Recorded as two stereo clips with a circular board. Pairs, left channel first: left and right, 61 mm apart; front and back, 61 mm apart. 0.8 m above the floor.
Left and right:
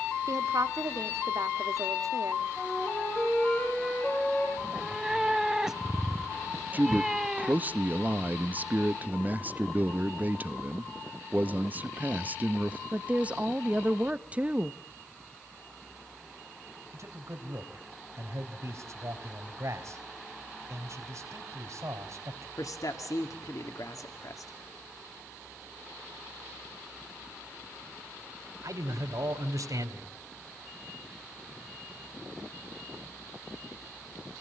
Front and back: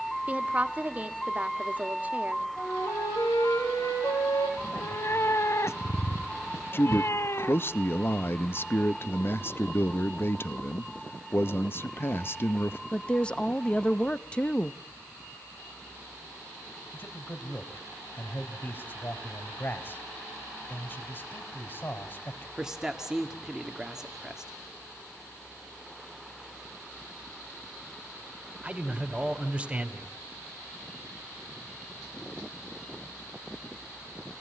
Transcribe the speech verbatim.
He had propped it against the back of his old chair. Schubert, closely allied in spirit to the master builder Beethoven, was unsurpassed in ref- But there's all the other work, too. He took a good look and heard the beasts walking on the grass. Then she distinctly saw a spectre. First step seemed to be the grass express. I do not at all understand you.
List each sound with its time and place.
0.3 s a woman speaking: 115° right, 1.9 m
2.6 s a flute: 25° left, 8 m
4.6 s a cat meowing: 10° right, 0.9 m
6.7 s a man speaking: 40° right, 0.9 m
12.9 s a woman speaking: 55° right, 0.9 m
16.9 s a man speaking: 55° right, 4 m
22.6 s a man speaking: 100° left, 2 m
28.6 s a man speaking: 110° right, 3 m